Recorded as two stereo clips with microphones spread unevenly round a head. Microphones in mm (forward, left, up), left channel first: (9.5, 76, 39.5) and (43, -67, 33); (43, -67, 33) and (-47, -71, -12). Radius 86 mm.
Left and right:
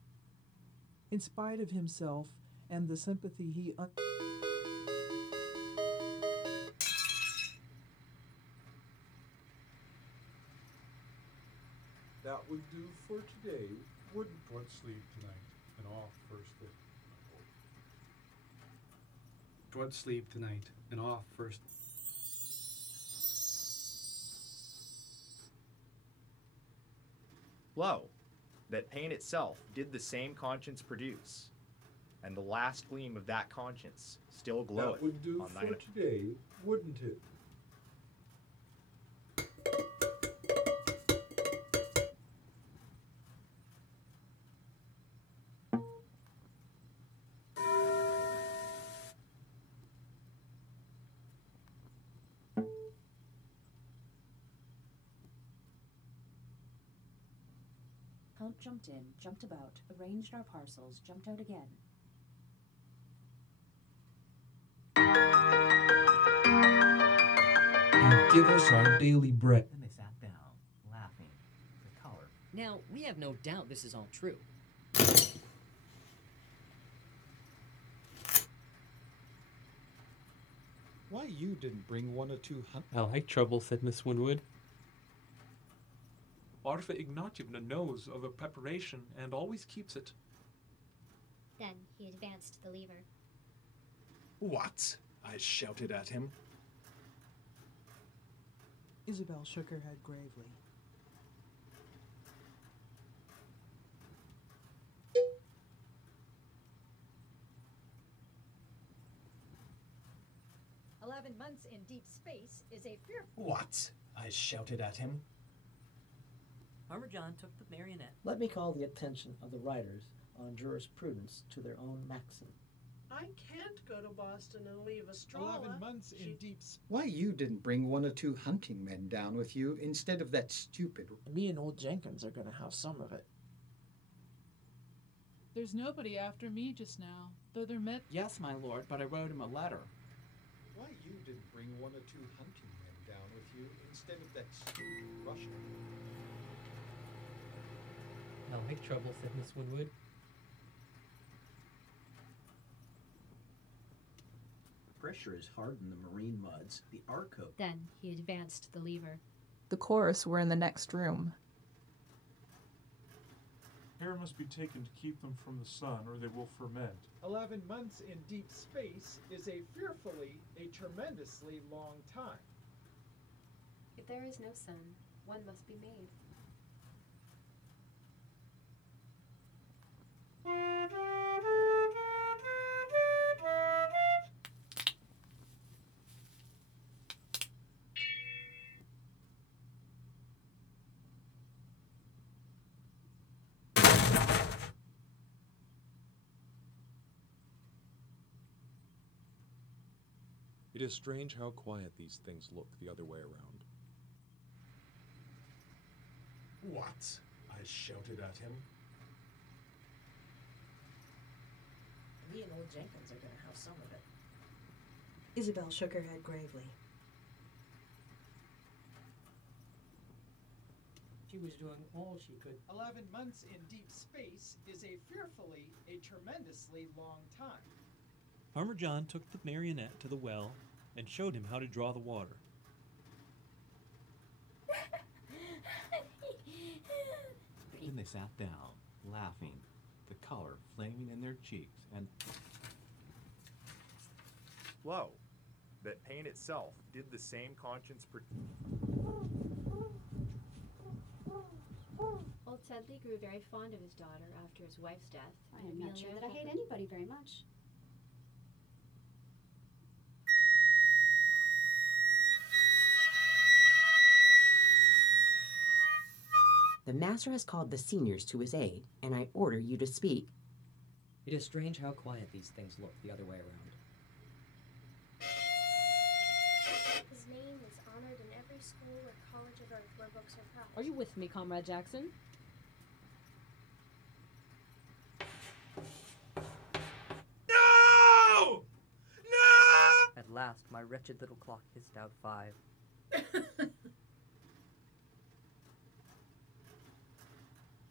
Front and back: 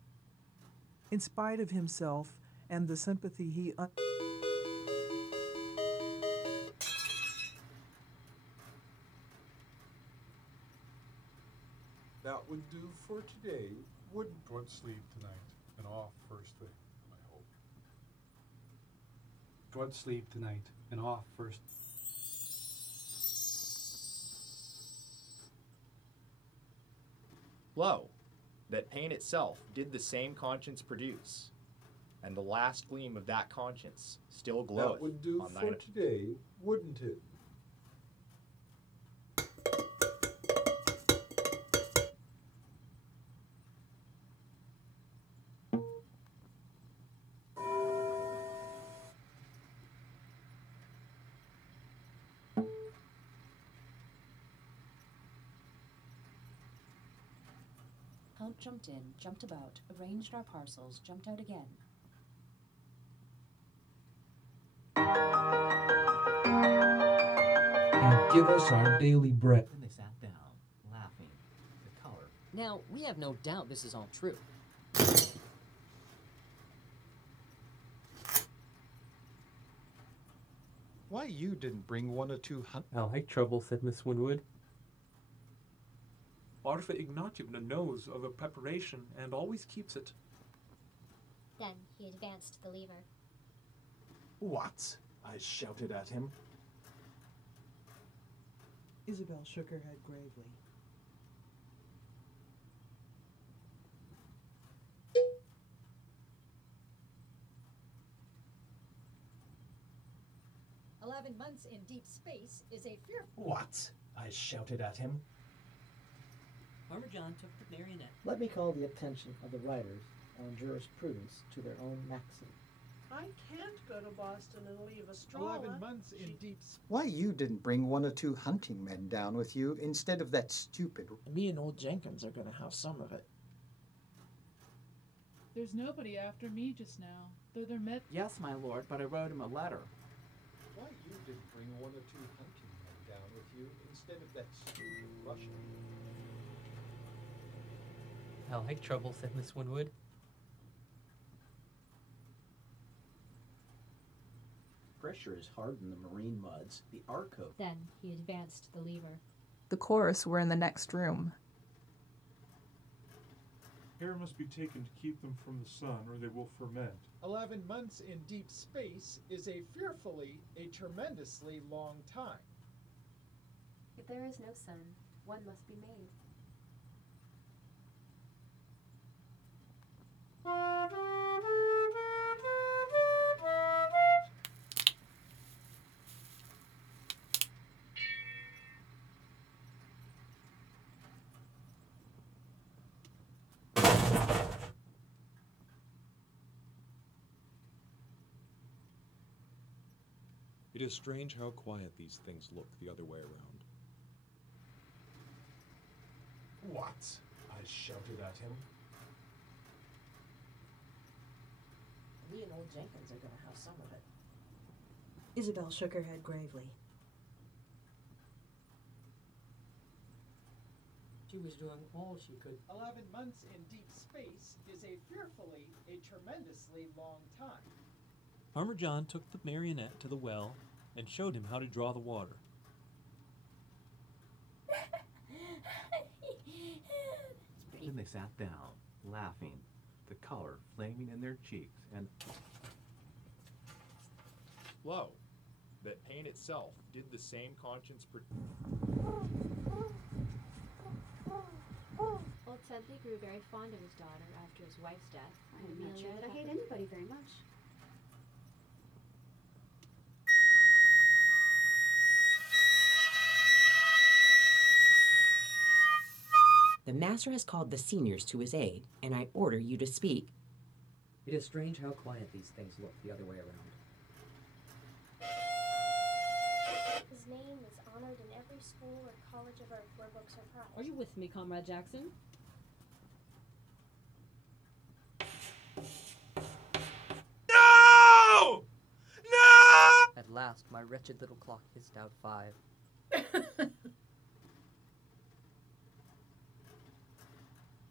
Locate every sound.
1.1 s a woman speaking: 135° right, 0.5 m
4.0 s a ringtone: 15° right, 0.8 m
6.8 s dishes clattering: 80° left, 1.6 m
12.2 s a man speaking: 145° right, 1.6 m
14.5 s a man speaking: 135° right, 1.7 m
19.7 s a man speaking: 120° left, 2.0 m
21.7 s a chime: 15° right, 0.7 m
27.8 s a man speaking: 165° right, 0.9 m
34.8 s a man speaking: 50° right, 1.4 m
39.4 s dishes clattering: 115° right, 1.3 m
45.7 s a guitar: 5° right, 0.7 m
47.6 s a bell: 100° left, 0.5 m
52.6 s a guitar: 155° right, 1.0 m
58.4 s a woman speaking: 150° right, 1.6 m
65.0 s a piano: 100° left, 0.6 m
68.0 s a woman speaking: 55° left, 2.0 m
69.7 s a man speaking: straight behind, 1.4 m
72.5 s a man speaking: 55° right, 0.6 m
74.9 s tearing paper: 95° left, 0.7 m
81.1 s a man speaking: 100° right, 0.8 m
82.9 s a man speaking: 95° left, 0.6 m
86.6 s a man speaking: 165° right, 1.3 m
91.6 s a woman speaking: 35° right, 1.3 m
94.4 s a man speaking: 80° left, 1.1 m
99.1 s a woman speaking: 45° left, 0.7 m
105.2 s a cowbell: 45° right, 0.6 m
111.0 s a woman speaking: 175° right, 1.4 m
113.4 s a man speaking: 60° left, 1.9 m
116.9 s a man speaking: straight ahead, 1.1 m
118.2 s a man speaking: 50° left, 1.6 m
123.1 s a woman speaking: 130° left, 2 m
125.3 s a woman speaking: 140° left, 1.1 m
126.9 s a man speaking: 55° right, 1.0 m
131.3 s a woman speaking: 30° right, 1.0 m
135.6 s a woman speaking: 50° left, 1.0 m
138.1 s a woman speaking: 145° left, 0.9 m
140.7 s a man speaking: 70° left, 1.7 m
144.6 s a microwave: 20° left, 1.0 m
148.5 s a man speaking: 105° right, 1.4 m
155.0 s a man speaking: 100° left, 1.5 m
157.6 s a woman speaking: 70° left, 0.8 m
159.7 s a woman speaking: 75° right, 0.5 m
164.0 s a man speaking: 45° left, 1.7 m
167.2 s a woman speaking: 150° right, 1.4 m
174.0 s a woman speaking: 135° left, 2 m
180.4 s a flute: 40° right, 1.5 m
184.4 s a pop: 165° right, 0.7 m
187.9 s a bell: 130° left, 2 m
193.8 s an explosion: 100° left, 0.8 m
200.7 s a man speaking: 25° right, 0.6 m
206.6 s a man speaking: 120° left, 2.0 m
212.2 s a woman speaking: 135° left, 2.0 m
215.4 s a woman speaking: 140° left, 1.6 m
221.3 s a man speaking: 45° right, 1.6 m
222.7 s a woman speaking: 70° left, 1.8 m
228.6 s a man speaking: 35° right, 0.5 m
234.7 s laughter: 150° left, 1.3 m
237.8 s a man speaking: 145° left, 1.2 m
242.2 s crumpling: 95° left, 1.4 m
244.8 s a man speaking: 20° right, 0.7 m
248.3 s a bird: 125° right, 1.1 m
252.5 s a woman speaking: 140° left, 1.6 m
255.5 s a woman speaking: 55° left, 1.9 m
260.3 s a flute: 70° right, 0.8 m
266.9 s a woman speaking: 170° left, 0.8 m
271.3 s a man speaking: 100° left, 1.0 m
275.2 s a violin: 80° left, 1.7 m
277.1 s a woman speaking: 125° left, 2 m
280.8 s a woman speaking: 50° left, 0.5 m
285.2 s writing: 175° right, 0.8 m
287.5 s a scream: 95° right, 1.2 m
290.2 s a man speaking: straight behind, 0.7 m
293.1 s a giggle: 90° right, 1.2 m